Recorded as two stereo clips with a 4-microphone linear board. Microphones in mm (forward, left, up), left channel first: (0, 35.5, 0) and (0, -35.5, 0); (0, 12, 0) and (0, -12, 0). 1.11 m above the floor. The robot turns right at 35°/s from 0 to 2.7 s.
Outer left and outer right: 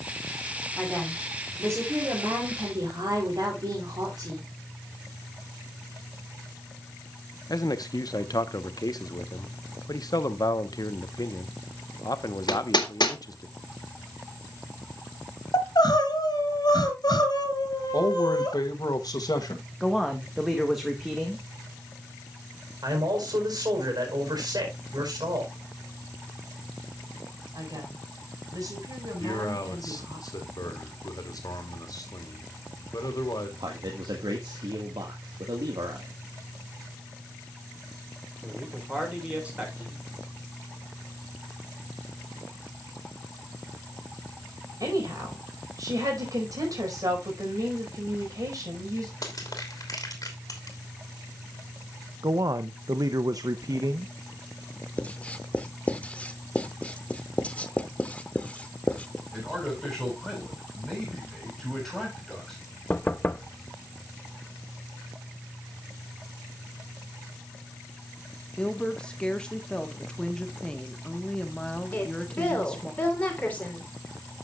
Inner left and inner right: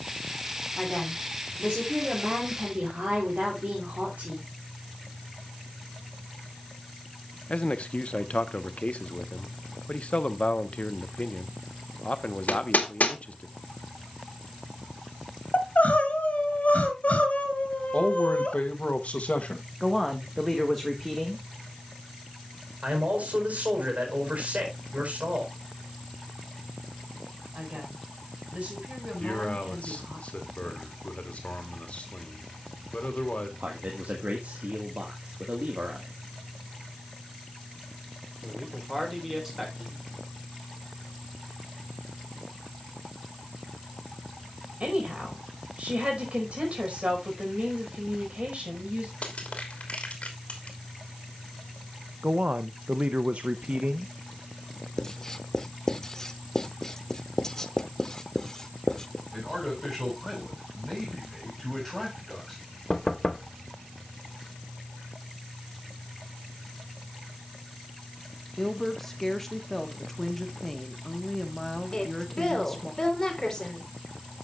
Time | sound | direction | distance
0.8 | a woman speaking | 175° right | 4 m
7.5 | a man speaking | 60° left (ahead or behind) | 0.9 m
12.5 | hammering | 85° left | 2 m
15.5 | crying | 70° left (ahead or behind) | 2.5 m
17.9 | a man speaking | 60° left (ahead or behind) | 1.8 m
19.8 | a man speaking | centre (ahead or behind) | 1.7 m
22.8 | a man speaking | 65° right (ahead or behind) | 5 m
27.5 | a woman speaking | 55° right (ahead or behind) | 5.5 m
29.2 | a man speaking | 60° left (ahead or behind) | 2.5 m
33.6 | a man speaking | 75° right (ahead or behind) | 1.7 m
38.4 | a man speaking | 20° right (ahead or behind) | 5.5 m
44.8 | a woman speaking | 55° right (ahead or behind) | 4.5 m
49.2 | crushing | 55° left (ahead or behind) | 3 m
52.2 | a man speaking | 55° right (ahead or behind) | 0.6 m
55.0 | writing | 20° left (ahead or behind) | 0.9 m
59.3 | a man speaking | 5° left (ahead or behind) | 6 m
62.9 | knocking | 25° left (ahead or behind) | 0.6 m
68.6 | a woman speaking | 15° left (ahead or behind) | 1.2 m
71.9 | a woman speaking | 25° left (ahead or behind) | 3.5 m